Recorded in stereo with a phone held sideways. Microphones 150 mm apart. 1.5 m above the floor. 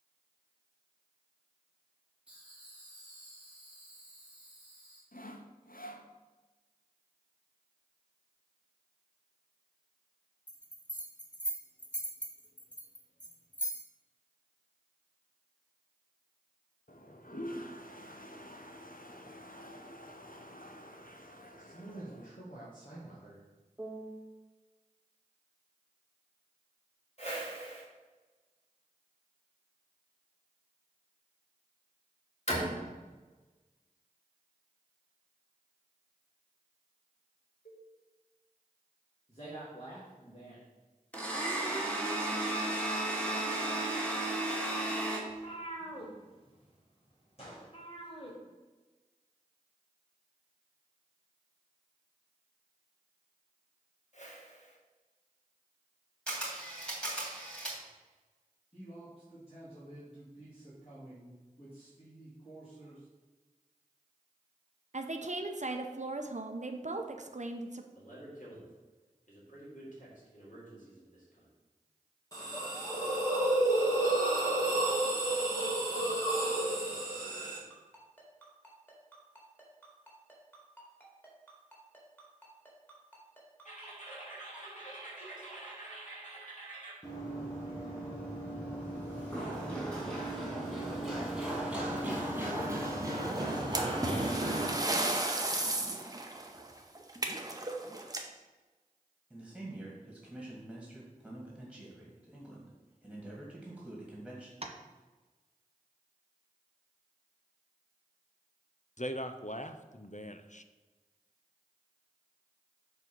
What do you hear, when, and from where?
2.3 s laughter: 10° right (ahead or behind), 1.3 m
5.1 s sawing: 75° left (ahead or behind), 0.6 m
10.5 s a bell: 60° left (ahead or behind), 0.8 m
16.9 s a toilet flushing: 75° left (ahead or behind), 0.7 m
21.6 s a man speaking: 75° left (ahead or behind), 1.6 m
23.8 s a piano: 10° right (ahead or behind), 0.9 m
27.2 s a whoosh: 50° left (ahead or behind), 3 m
32.5 s a door slam: 50° left (ahead or behind), 2 m
37.6 s a cowbell: 80° left, 2.5 m
39.3 s a man speaking: 45° left (ahead or behind), 1.9 m
41.1 s a blender: 10° left (ahead or behind), 1.4 m
45.3 s a cat meowing: 40° left (ahead or behind), 1.5 m
47.4 s a gunshot: 45° left (ahead or behind), 3.5 m
54.1 s a whoosh: 55° left (ahead or behind), 1.4 m
56.3 s a camera shutter: 5° left (ahead or behind), 2.5 m
58.7 s a man speaking: 45° left (ahead or behind), 2.5 m
64.9 s a woman speaking: 55° right (ahead or behind), 0.6 m
68.0 s a man speaking: 65° left (ahead or behind), 3.5 m
72.3 s a hiss: 25° left (ahead or behind), 2.0 m
77.7 s a ringtone: 15° left (ahead or behind), 2 m
83.7 s typing on a keyboard: 55° left (ahead or behind), 3 m
87.0 s running footsteps: 20° left (ahead or behind), 4 m; by 94.8 s 40° right (ahead or behind), 2.0 m
93.8 s a splash: 25° right (ahead or behind), 0.8 m
99.3 s a man speaking: 5° left (ahead or behind), 1.9 m
104.6 s tapping: 45° right (ahead or behind), 0.7 m
109.0 s a man speaking: 55° left (ahead or behind), 0.5 m